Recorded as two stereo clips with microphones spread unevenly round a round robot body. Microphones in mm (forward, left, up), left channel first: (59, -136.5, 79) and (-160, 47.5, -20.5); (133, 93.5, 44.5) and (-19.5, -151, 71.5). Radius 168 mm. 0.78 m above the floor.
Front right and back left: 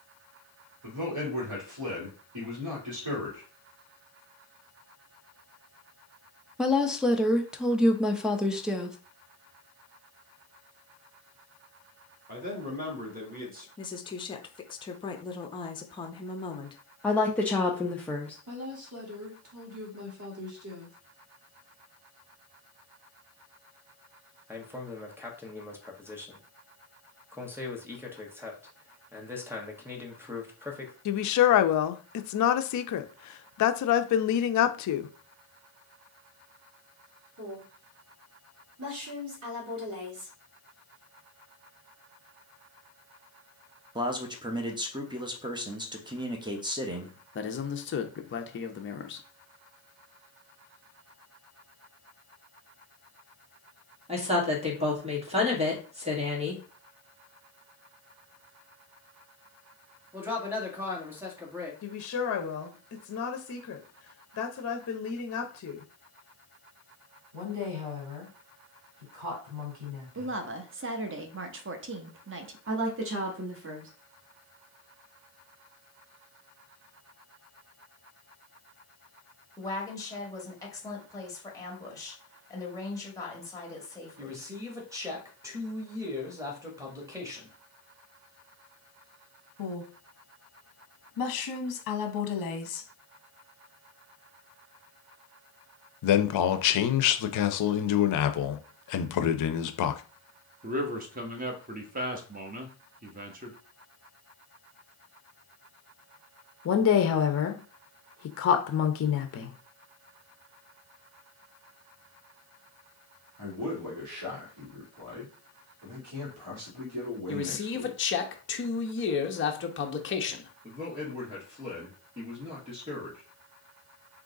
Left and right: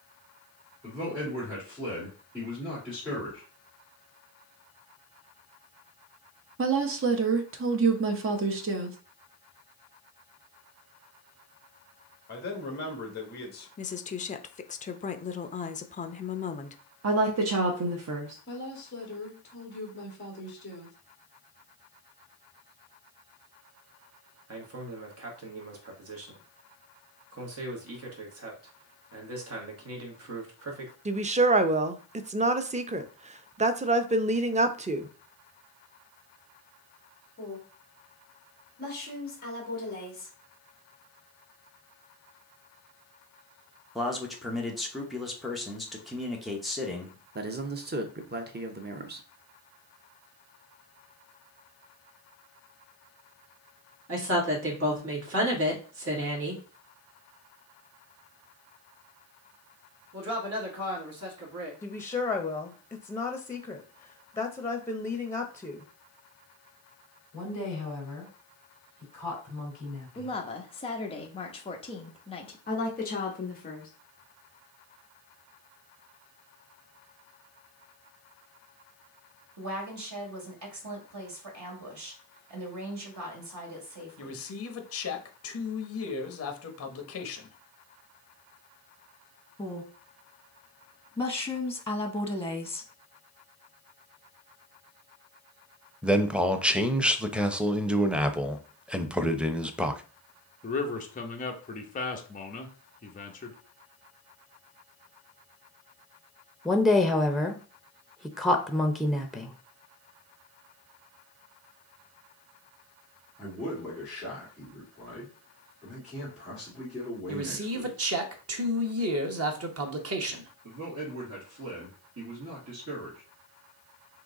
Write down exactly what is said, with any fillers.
Though Edward had fled, he was not discouraged. My last letter told you of my father's death. I then remembered that we had... Missus Touchette fixed her bright little eyes upon him a moment. I like the child from the first. My last letter told you of my father's death. I informed him of Captain Nemo's proposition. Conseil was eager to accept, and this time the Canadian proved perfect. To be sure I will. It's not a secret. That's what I've been leading up to. Four. Mushrooms à la Bordelaise. Laws which permitted scrupulous persons to communicate sitting. That is understood, replied he of the mirrors. I saw that they both made fun of it, said Annie. We'll drop another car on the Reseska brig. To be sure I will. It's not a secret. That's what I've been leading up to. One day, however, he caught the monkey napping. Ulava, Saturday, March fourteenth, nineteen. I like the child from the first. The wagon shed was an excellent place for ambush, and the ranger got inside it safely. You receive a check two years after publication. Four. Mushrooms à la Bordelaise. Then Paul changed the castle into an apple and put it in his pocket. The river's coming up pretty fast, Mona, he ventured. One day, however, he caught the monkey napping. I would like a shot, he replied, but I can't possibly get away. You receive a check two years after publication. Though Edward had fled, he was not discouraged.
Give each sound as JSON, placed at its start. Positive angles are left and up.
{"t": 0.8, "sound": "a man speaking", "azimuth_deg": 150, "distance_m": 2.0}
{"t": 6.6, "sound": "a woman speaking", "azimuth_deg": -155, "distance_m": 0.7}
{"t": 12.3, "sound": "a man speaking", "azimuth_deg": 105, "distance_m": 1.3}
{"t": 13.8, "sound": "a woman speaking", "azimuth_deg": 55, "distance_m": 0.5}
{"t": 17.0, "sound": "a woman speaking", "azimuth_deg": -140, "distance_m": 0.7}
{"t": 18.5, "sound": "a woman speaking", "azimuth_deg": 110, "distance_m": 1.4}
{"t": 24.5, "sound": "a man speaking", "azimuth_deg": -155, "distance_m": 1.2}
{"t": 31.1, "sound": "a woman speaking", "azimuth_deg": -60, "distance_m": 0.5}
{"t": 37.4, "sound": "a woman speaking", "azimuth_deg": 115, "distance_m": 2.0}
{"t": 44.0, "sound": "a man speaking", "azimuth_deg": 140, "distance_m": 0.8}
{"t": 47.4, "sound": "a man speaking", "azimuth_deg": -90, "distance_m": 0.7}
{"t": 54.1, "sound": "a woman speaking", "azimuth_deg": -165, "distance_m": 1.8}
{"t": 60.1, "sound": "a man speaking", "azimuth_deg": -150, "distance_m": 1.8}
{"t": 61.8, "sound": "a woman speaking", "azimuth_deg": -5, "distance_m": 0.6}
{"t": 67.3, "sound": "a woman speaking", "azimuth_deg": 135, "distance_m": 3.0}
{"t": 70.2, "sound": "a woman speaking", "azimuth_deg": 125, "distance_m": 0.7}
{"t": 72.7, "sound": "a woman speaking", "azimuth_deg": 115, "distance_m": 0.9}
{"t": 79.6, "sound": "a woman speaking", "azimuth_deg": -130, "distance_m": 1.8}
{"t": 84.2, "sound": "a man speaking", "azimuth_deg": 75, "distance_m": 0.9}
{"t": 89.6, "sound": "a woman speaking", "azimuth_deg": -15, "distance_m": 0.7}
{"t": 96.0, "sound": "a man speaking", "azimuth_deg": -30, "distance_m": 0.6}
{"t": 100.6, "sound": "a man speaking", "azimuth_deg": 110, "distance_m": 0.7}
{"t": 106.7, "sound": "a woman speaking", "azimuth_deg": -20, "distance_m": 0.6}
{"t": 113.4, "sound": "a man speaking", "azimuth_deg": 150, "distance_m": 1.9}
{"t": 117.3, "sound": "a man speaking", "azimuth_deg": -100, "distance_m": 1.0}
{"t": 120.6, "sound": "a man speaking", "azimuth_deg": -160, "distance_m": 1.5}